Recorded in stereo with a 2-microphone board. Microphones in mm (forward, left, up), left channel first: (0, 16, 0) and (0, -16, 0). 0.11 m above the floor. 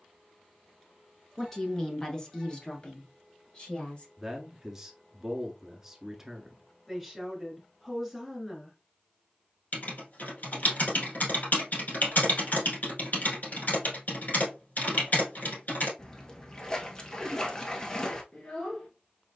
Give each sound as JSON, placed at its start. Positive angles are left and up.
{"t": 1.4, "sound": "a woman speaking", "side_deg": 15, "distance_m": 1.5}
{"t": 4.2, "sound": "a man speaking", "side_deg": -15, "distance_m": 1.1}
{"t": 6.9, "sound": "a woman speaking", "side_deg": 0, "distance_m": 1.6}
{"t": 9.7, "sound": "writing", "side_deg": 55, "distance_m": 3.0}
{"t": 16.0, "sound": "a splash", "side_deg": 25, "distance_m": 1.1}
{"t": 18.3, "sound": "a child speaking", "side_deg": 35, "distance_m": 1.2}